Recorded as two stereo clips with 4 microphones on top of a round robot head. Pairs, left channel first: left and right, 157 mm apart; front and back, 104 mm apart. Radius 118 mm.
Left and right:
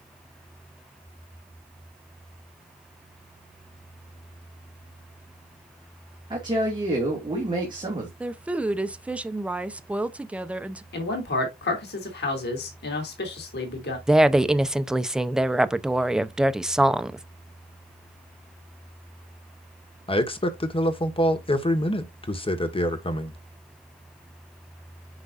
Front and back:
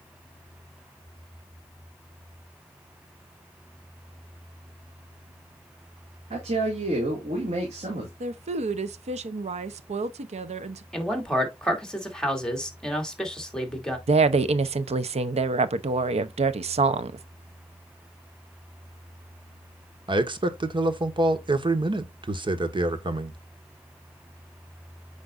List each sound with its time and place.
6.3 s a woman speaking: 150° right, 2 m
8.2 s a woman speaking: 170° right, 0.7 m
10.9 s a man speaking: 85° left, 2.5 m
14.1 s a woman speaking: 175° right, 0.7 m
20.1 s a man speaking: 145° left, 1.4 m